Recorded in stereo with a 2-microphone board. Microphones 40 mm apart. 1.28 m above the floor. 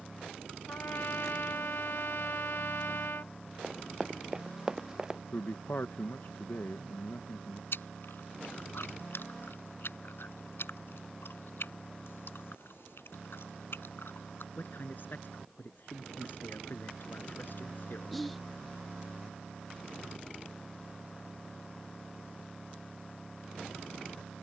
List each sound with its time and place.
0.7 s a trumpet: 60° left (ahead or behind)
3.6 s running footsteps: 20° right (ahead or behind)
5.3 s a man speaking: 75° left (ahead or behind)
7.7 s chewing: 75° left (ahead or behind)
14.6 s a man speaking: 50° left (ahead or behind)
18.1 s whispering: centre (ahead or behind)